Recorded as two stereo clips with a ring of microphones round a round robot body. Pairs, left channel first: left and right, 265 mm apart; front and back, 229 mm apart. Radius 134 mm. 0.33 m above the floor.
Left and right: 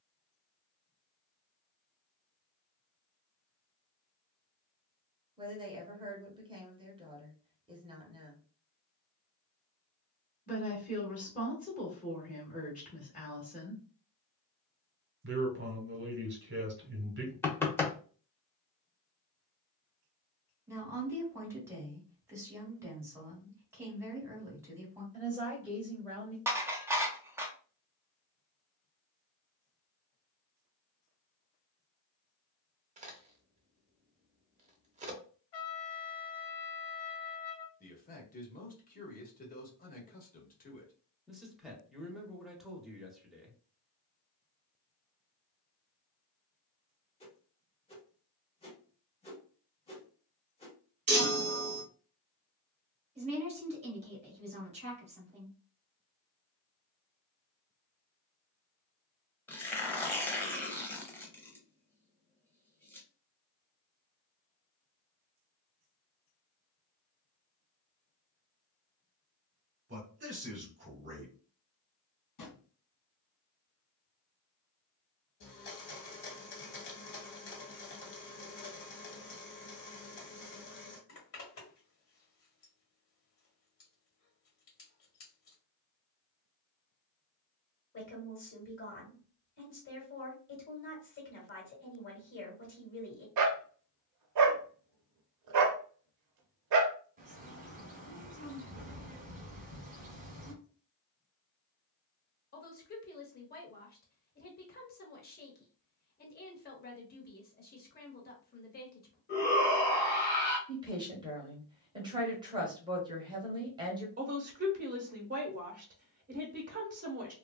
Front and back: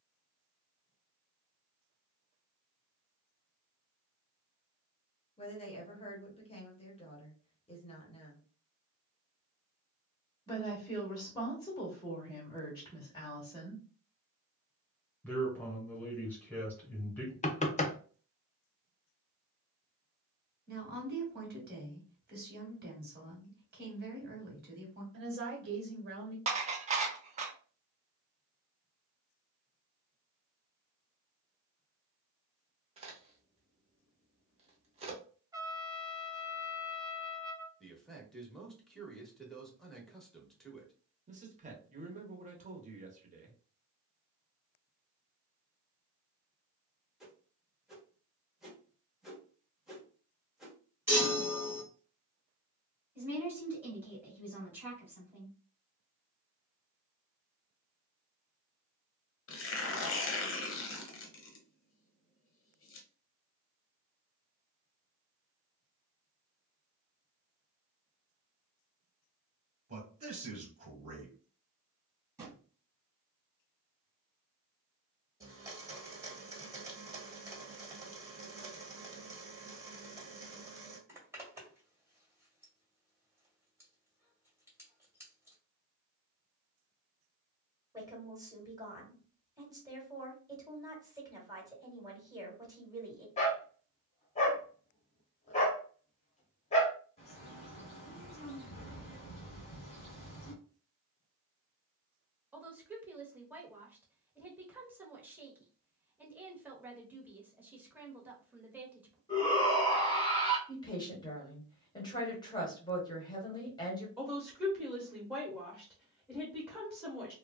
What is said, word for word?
Whether they ever heard what became of their daughter is not known. But I feel responsible for him, urged Miss Allison. Thereupon the ladies cast indignant Now on the appointed day this young damsel came very early to the appointment, and as I gazing round me The effect is most curious to those unaccustomed to it. Missus Pett, you remember what I told you yesterday? His manner seemed to indicate that he was on the track of something. But this is great. Wickham will soon be gone, and therefore it will not signify to anyone here what he really is. Although scrupulously whitewashed, it had become somewhat shaky, and Anne felt rather dubious as she scrambled up from the vantage point. Be patient, darling, and try to trust both your heavenly and your... Although scrupulously whitewashed, it had become somewhat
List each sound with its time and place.
5.4 s a woman speaking: 35° right, 0.9 m
10.5 s a woman speaking: 60° left, 1.2 m
15.2 s a man speaking: 80° right, 1.2 m
17.4 s knocking: 15° left, 0.6 m
20.7 s a woman speaking: 165° right, 1.4 m
25.1 s a woman speaking: 170° left, 1.4 m
26.5 s dishes clattering: 160° right, 0.6 m
33.0 s a crack: 135° right, 0.8 m
35.5 s a trumpet: 105° left, 0.8 m
37.8 s a man speaking: 85° left, 1.0 m
41.3 s a man speaking: straight behind, 0.9 m
47.2 s a whoosh: 95° left, 1.4 m
51.1 s a chime: 110° right, 1.5 m
53.1 s a woman speaking: 110° right, 1.6 m
59.5 s tearing paper: 10° left, 0.7 m
69.9 s a man speaking: 135° right, 1.2 m
72.4 s a drawer: 105° left, 1.7 m
75.4 s a blender: 100° left, 1.5 m
81.1 s a zipper: 100° left, 1.7 m
87.9 s a woman speaking: 110° left, 1.7 m
93.4 s a dog barking: 65° right, 0.6 m
97.2 s a bird: 45° right, 0.9 m
102.5 s a woman speaking: 105° left, 1.0 m
109.3 s a shout: 60° left, 1.9 m
110.7 s a woman speaking: 40° right, 1.0 m
114.2 s a woman speaking: 105° right, 1.0 m